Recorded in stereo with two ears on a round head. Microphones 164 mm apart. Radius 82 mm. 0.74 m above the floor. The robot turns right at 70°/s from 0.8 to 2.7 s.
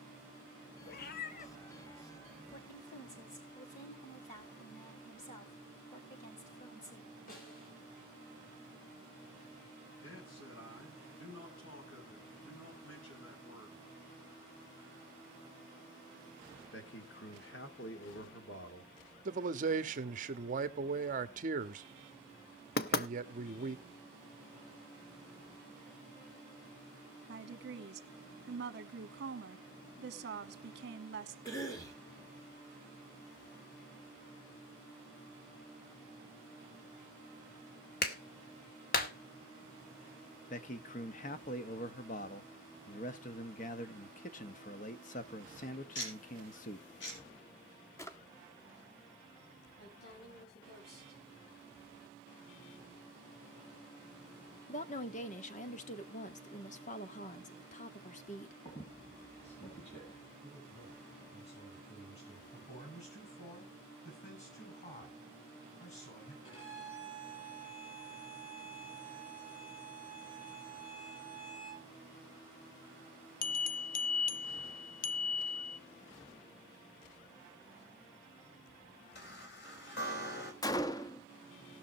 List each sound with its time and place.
0.9 s a cat meowing: 80° left, 1.0 m; by 1.5 s 125° left, 1.0 m
2.5 s a woman speaking: 55° left (ahead or behind), 5 m; by 7.1 s 45° left (ahead or behind), 5 m
7.3 s a snare drum: 50° left (ahead or behind), 4.5 m
10.0 s a man speaking: 75° left (ahead or behind), 6.5 m
16.7 s a man speaking: 70° left (ahead or behind), 2 m
19.2 s a man speaking: 45° right (ahead or behind), 1.2 m
22.8 s knocking: 55° left (ahead or behind), 0.8 m
27.3 s a woman speaking: 60° right (ahead or behind), 1.3 m
31.4 s a cough: 20° left (ahead or behind), 3 m
38.0 s a clap: 50° left (ahead or behind), 1.5 m
40.5 s a man speaking: 45° left (ahead or behind), 0.9 m
46.0 s ticking: 70° left (ahead or behind), 6 m
48.0 s a drawer: 15° left (ahead or behind), 0.8 m
49.8 s a woman speaking: 60° left (ahead or behind), 6.5 m
54.7 s a woman speaking: 40° left (ahead or behind), 1.2 m
58.6 s a squeak: 35° left (ahead or behind), 4.5 m
60.4 s a man speaking: 35° left (ahead or behind), 6 m
62.5 s a man speaking: 40° left (ahead or behind), 9 m
66.4 s a violin: 35° left (ahead or behind), 9 m
73.4 s a bell: 50° left (ahead or behind), 0.7 m
79.2 s a chime: 65° left (ahead or behind), 3 m
80.6 s a gunshot: 20° left (ahead or behind), 0.6 m